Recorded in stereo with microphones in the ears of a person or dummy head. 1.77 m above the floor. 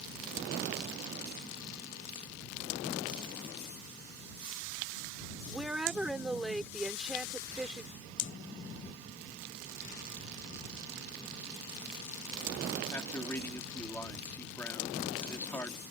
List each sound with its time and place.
5.5 s a woman speaking: 5° right (ahead or behind)
12.9 s a man speaking: 10° left (ahead or behind)